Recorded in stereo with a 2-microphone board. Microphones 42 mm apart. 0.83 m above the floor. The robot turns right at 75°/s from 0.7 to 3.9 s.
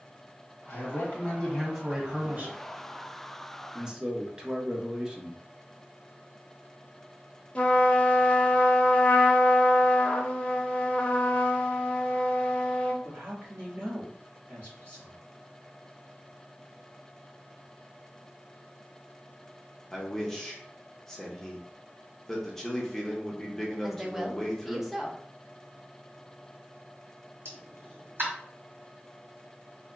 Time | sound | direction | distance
0.7 | a man speaking | 100° left | 1.2 m
3.8 | a man speaking | 10° right (ahead or behind) | 0.8 m
7.5 | a trumpet | 25° left (ahead or behind) | 0.7 m
13.0 | a man speaking | 55° right (ahead or behind) | 1.4 m
19.9 | a man speaking | 10° left (ahead or behind) | 0.9 m
23.8 | a woman speaking | 5° right (ahead or behind) | 0.6 m
27.4 | a pop | 60° right (ahead or behind) | 1.5 m